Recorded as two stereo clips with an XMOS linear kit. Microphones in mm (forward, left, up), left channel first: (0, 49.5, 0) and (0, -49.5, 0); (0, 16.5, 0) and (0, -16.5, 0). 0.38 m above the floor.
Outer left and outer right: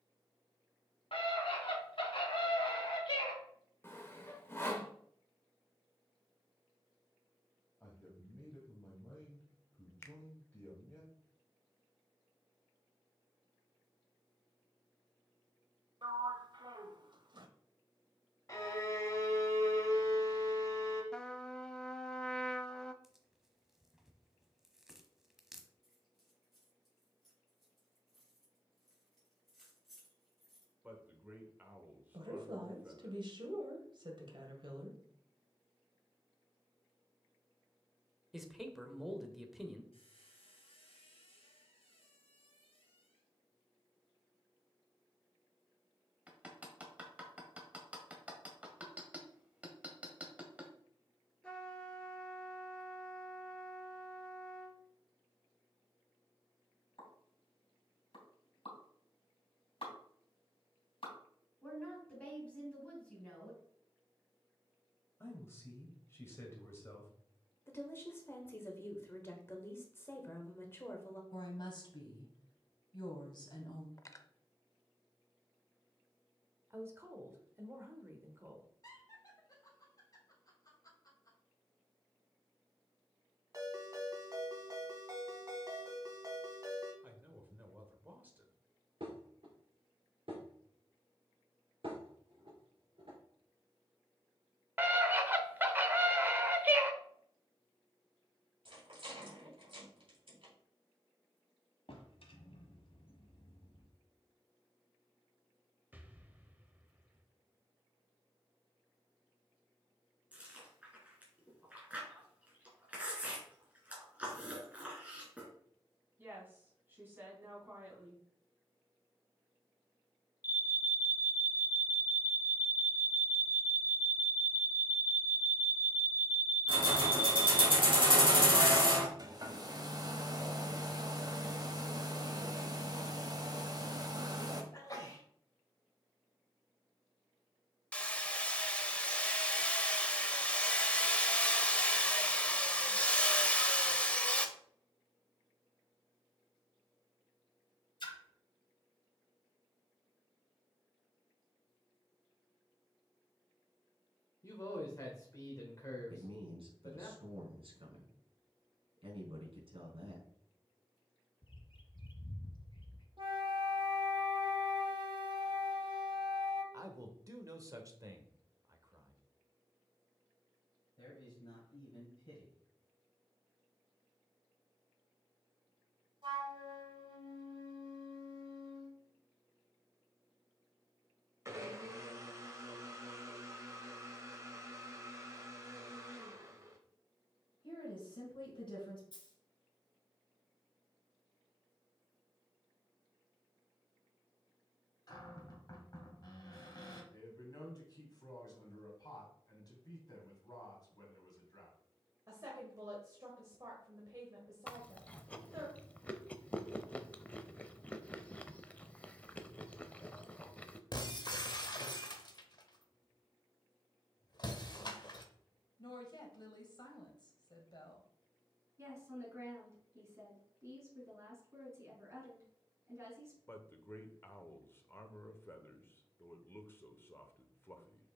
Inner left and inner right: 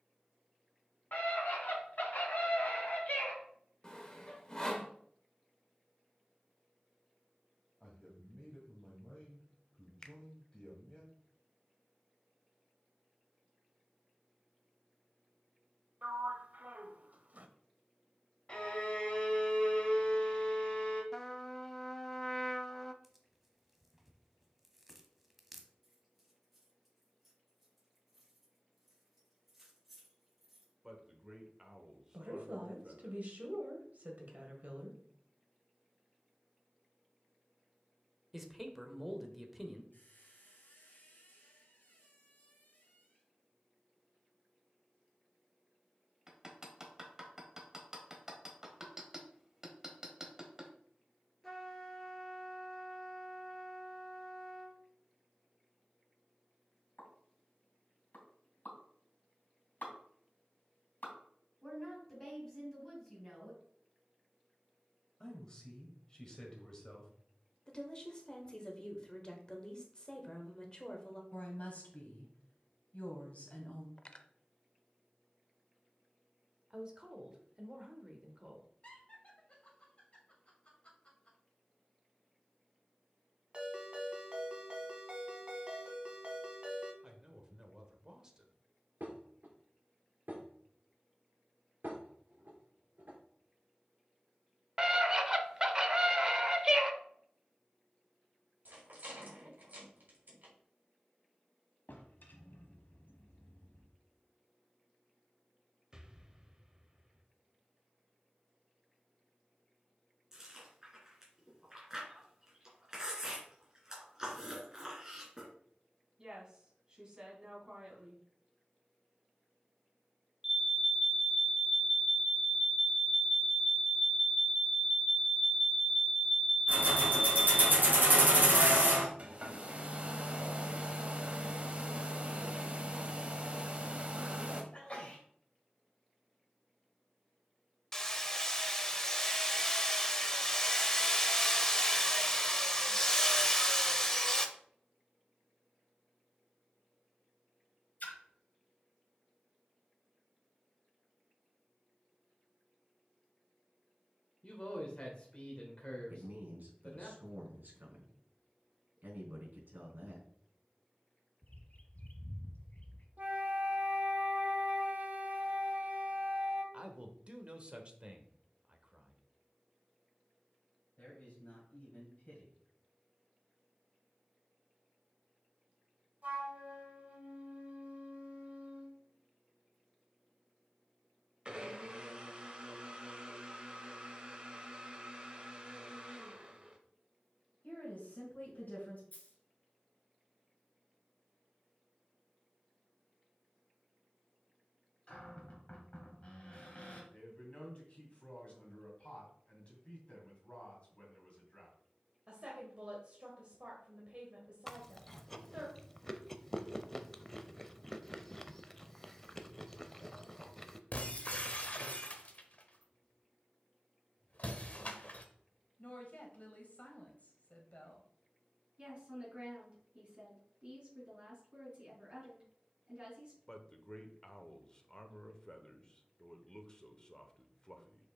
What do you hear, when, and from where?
1.1 s a scream: 70° left (ahead or behind), 3 m; by 3.4 s 50° left (ahead or behind), 2.0 m
3.8 s sawing: 25° left (ahead or behind), 1.1 m
7.8 s a man speaking: 15° left (ahead or behind), 1.8 m
10.0 s a finger snap: 25° left (ahead or behind), 0.6 m
16.0 s a sliding door: 50° right (ahead or behind), 0.6 m
18.5 s a violin: 35° left (ahead or behind), 1.3 m
21.1 s a trumpet: 10° left (ahead or behind), 0.5 m
23.0 s tearing paper: 5° right (ahead or behind), 1.0 m
25.8 s keys jangling: centre (ahead or behind), 4 m
30.8 s a man speaking: 20° right (ahead or behind), 1.2 m
32.1 s a woman speaking: 55° right (ahead or behind), 1.7 m
38.3 s a man speaking: 5° right (ahead or behind), 1.0 m
39.9 s a squeak: 75° left (ahead or behind), 2.5 m
46.3 s hammering: 15° right (ahead or behind), 1.4 m
51.4 s a trumpet: 10° left (ahead or behind), 2 m
57.0 s a pop: 70° left (ahead or behind), 3 m
61.6 s a woman speaking: 10° left (ahead or behind), 3.5 m
65.2 s a man speaking: 25° left (ahead or behind), 2 m
67.7 s a woman speaking: 25° left (ahead or behind), 1.3 m
71.3 s a woman speaking: 50° left (ahead or behind), 2 m
74.0 s cutlery clinking: 35° left (ahead or behind), 0.5 m
76.7 s a woman speaking: 25° right (ahead or behind), 1.2 m
78.8 s laughter: 40° left (ahead or behind), 2.5 m
83.5 s a ringtone: 35° right (ahead or behind), 1.4 m
87.0 s a man speaking: 20° right (ahead or behind), 1.1 m
89.0 s dishes clattering: 70° right (ahead or behind), 3.5 m
94.8 s a scream: 20° right (ahead or behind), 0.9 m
98.7 s a rattle: 65° right (ahead or behind), 3.5 m
101.9 s a drawer: 75° left (ahead or behind), 1.2 m
105.9 s an explosion: 20° right (ahead or behind), 0.8 m
110.3 s chewing: 15° right (ahead or behind), 2.5 m
116.2 s a woman speaking: 20° right (ahead or behind), 2.5 m
120.4 s an alarm: 20° right (ahead or behind), 1.7 m
126.7 s keys jangling: 60° right (ahead or behind), 3 m
129.2 s a hair dryer: 40° right (ahead or behind), 0.9 m
134.7 s a sneeze: 40° left (ahead or behind), 1.8 m
137.9 s hammering: 15° left (ahead or behind), 0.6 m
148.0 s a splash: 55° left (ahead or behind), 1.3 m
154.4 s a man speaking: 35° left (ahead or behind), 1.2 m
156.1 s a man speaking: 70° right (ahead or behind), 4 m
161.4 s a bird: 55° left (ahead or behind), 0.8 m
163.2 s a flute: 60° right (ahead or behind), 1.0 m
166.7 s a man speaking: 35° right (ahead or behind), 1.1 m
171.0 s a man speaking: 50° left (ahead or behind), 2.5 m
176.2 s a flute: 55° right (ahead or behind), 3 m
181.4 s a blender: 35° right (ahead or behind), 1.0 m
187.6 s a woman speaking: 55° left (ahead or behind), 2.5 m
189.1 s a dropped coin: 55° left (ahead or behind), 1.6 m
195.1 s a cupboard door: 40° left (ahead or behind), 2 m
197.1 s a man speaking: 40° left (ahead or behind), 3 m
202.3 s a woman speaking: 35° right (ahead or behind), 1.4 m
204.7 s chewing: 15° left (ahead or behind), 0.5 m
210.9 s breaking glass: 50° left (ahead or behind), 0.8 m
215.8 s a woman speaking: 50° left (ahead or behind), 1.5 m
218.8 s a woman speaking: 30° right (ahead or behind), 4 m
223.5 s a man speaking: 25° left (ahead or behind), 0.8 m